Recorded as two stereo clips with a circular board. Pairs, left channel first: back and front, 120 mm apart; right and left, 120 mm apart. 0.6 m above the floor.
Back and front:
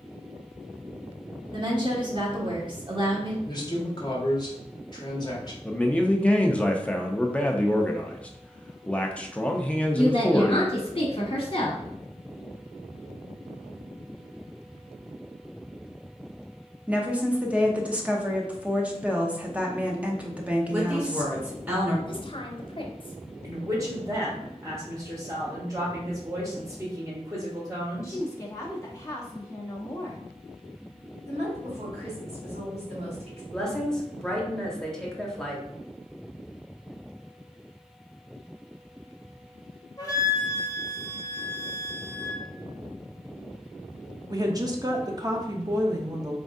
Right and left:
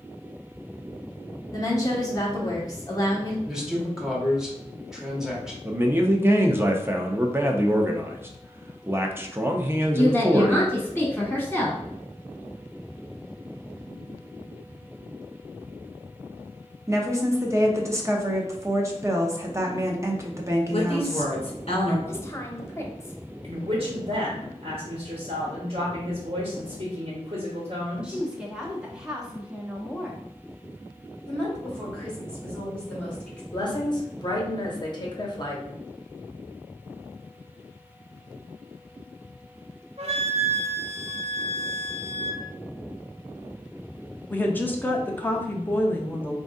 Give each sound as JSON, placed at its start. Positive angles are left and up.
{"t": 1.5, "sound": "a woman speaking", "azimuth_deg": -40, "distance_m": 1.4}
{"t": 3.5, "sound": "a man speaking", "azimuth_deg": 175, "distance_m": 1.1}
{"t": 5.7, "sound": "a man speaking", "azimuth_deg": 120, "distance_m": 0.6}
{"t": 10.0, "sound": "a woman speaking", "azimuth_deg": -165, "distance_m": 1.2}
{"t": 16.9, "sound": "a woman speaking", "azimuth_deg": 65, "distance_m": 0.8}
{"t": 20.7, "sound": "a woman speaking", "azimuth_deg": -70, "distance_m": 2.0}
{"t": 22.1, "sound": "a woman speaking", "azimuth_deg": -150, "distance_m": 0.9}
{"t": 23.4, "sound": "a woman speaking", "azimuth_deg": 65, "distance_m": 1.4}
{"t": 28.0, "sound": "a woman speaking", "azimuth_deg": 165, "distance_m": 0.7}
{"t": 31.3, "sound": "a woman speaking", "azimuth_deg": -10, "distance_m": 2.5}
{"t": 33.5, "sound": "a woman speaking", "azimuth_deg": -100, "distance_m": 1.1}
{"t": 40.0, "sound": "a flute", "azimuth_deg": 120, "distance_m": 0.9}
{"t": 44.3, "sound": "a woman speaking", "azimuth_deg": -30, "distance_m": 0.7}